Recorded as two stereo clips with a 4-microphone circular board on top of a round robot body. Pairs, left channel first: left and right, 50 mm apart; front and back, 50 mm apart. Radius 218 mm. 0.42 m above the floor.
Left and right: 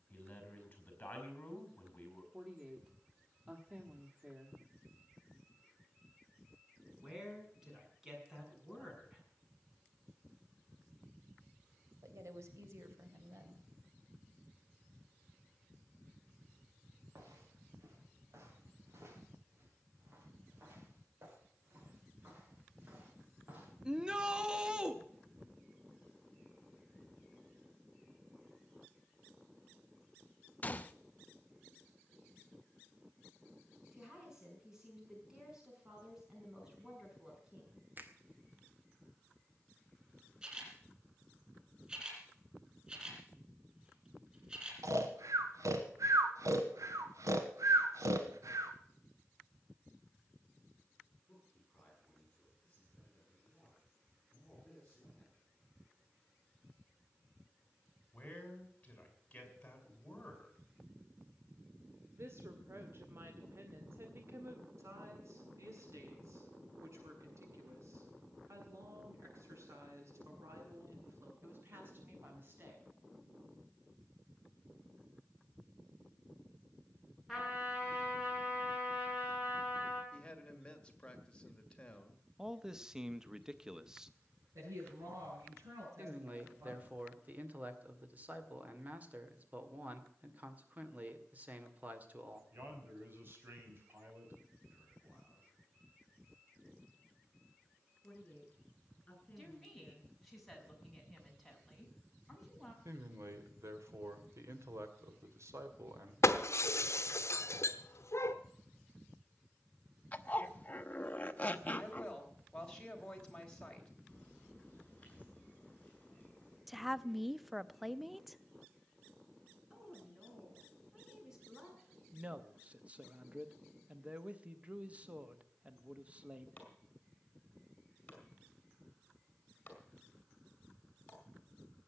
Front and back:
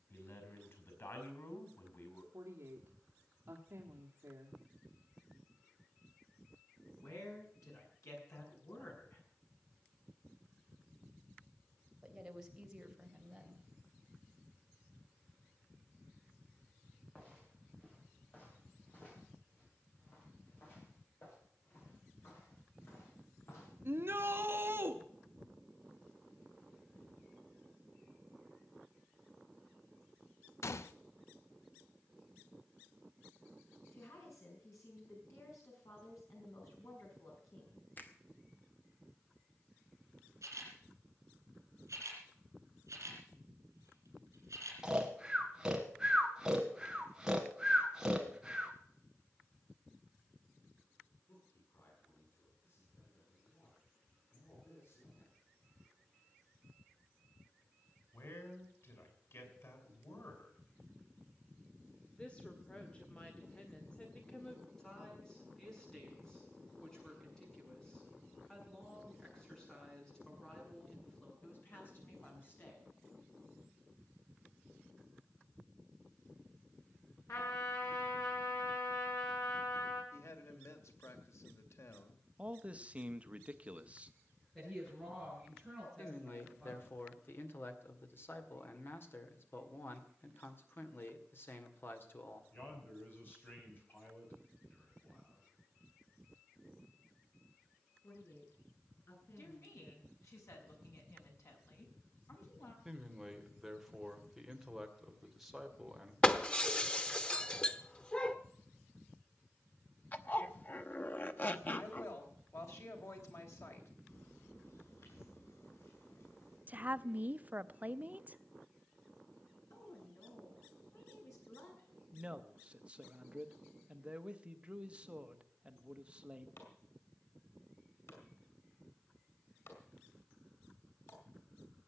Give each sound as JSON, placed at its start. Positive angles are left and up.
{"t": 0.1, "sound": "a man speaking", "azimuth_deg": 30, "distance_m": 5.5}
{"t": 2.3, "sound": "a woman speaking", "azimuth_deg": -155, "distance_m": 2.0}
{"t": 7.0, "sound": "a man speaking", "azimuth_deg": -10, "distance_m": 7.5}
{"t": 12.0, "sound": "a woman speaking", "azimuth_deg": -100, "distance_m": 3.0}
{"t": 17.1, "sound": "footsteps", "azimuth_deg": -70, "distance_m": 4.0}
{"t": 23.9, "sound": "a shout", "azimuth_deg": -160, "distance_m": 1.3}
{"t": 30.6, "sound": "a gunshot", "azimuth_deg": 30, "distance_m": 0.5}
{"t": 33.9, "sound": "a woman speaking", "azimuth_deg": -10, "distance_m": 5.5}
{"t": 38.0, "sound": "a finger snap", "azimuth_deg": -45, "distance_m": 2.0}
{"t": 40.4, "sound": "a camera shutter", "azimuth_deg": -160, "distance_m": 4.5}
{"t": 44.8, "sound": "snoring", "azimuth_deg": -100, "distance_m": 0.8}
{"t": 51.3, "sound": "a man speaking", "azimuth_deg": 15, "distance_m": 8.0}
{"t": 58.1, "sound": "a man speaking", "azimuth_deg": 25, "distance_m": 6.5}
{"t": 62.2, "sound": "a woman speaking", "azimuth_deg": -65, "distance_m": 2.0}
{"t": 64.8, "sound": "a woman speaking", "azimuth_deg": -80, "distance_m": 7.5}
{"t": 71.4, "sound": "a woman speaking", "azimuth_deg": -50, "distance_m": 6.5}
{"t": 77.3, "sound": "a trumpet", "azimuth_deg": -5, "distance_m": 10.0}
{"t": 80.1, "sound": "a man speaking", "azimuth_deg": 20, "distance_m": 2.0}
{"t": 82.4, "sound": "a man speaking", "azimuth_deg": -155, "distance_m": 1.1}
{"t": 84.5, "sound": "a woman speaking", "azimuth_deg": -85, "distance_m": 7.5}
{"t": 86.0, "sound": "a man speaking", "azimuth_deg": -35, "distance_m": 2.5}
{"t": 92.5, "sound": "a man speaking", "azimuth_deg": -50, "distance_m": 5.0}
{"t": 98.0, "sound": "a woman speaking", "azimuth_deg": 30, "distance_m": 9.0}
{"t": 99.4, "sound": "a woman speaking", "azimuth_deg": 0, "distance_m": 5.5}
{"t": 102.8, "sound": "a man speaking", "azimuth_deg": -95, "distance_m": 2.5}
{"t": 106.2, "sound": "breaking glass", "azimuth_deg": 70, "distance_m": 1.1}
{"t": 110.1, "sound": "a zipper", "azimuth_deg": 40, "distance_m": 1.4}
{"t": 111.8, "sound": "a woman speaking", "azimuth_deg": 15, "distance_m": 4.0}
{"t": 114.1, "sound": "a bird", "azimuth_deg": 30, "distance_m": 10.0}
{"t": 116.7, "sound": "a woman speaking", "azimuth_deg": -175, "distance_m": 0.8}
{"t": 119.7, "sound": "a woman speaking", "azimuth_deg": -10, "distance_m": 9.5}
{"t": 122.1, "sound": "a man speaking", "azimuth_deg": -130, "distance_m": 1.5}
{"t": 126.6, "sound": "chopping", "azimuth_deg": 30, "distance_m": 5.0}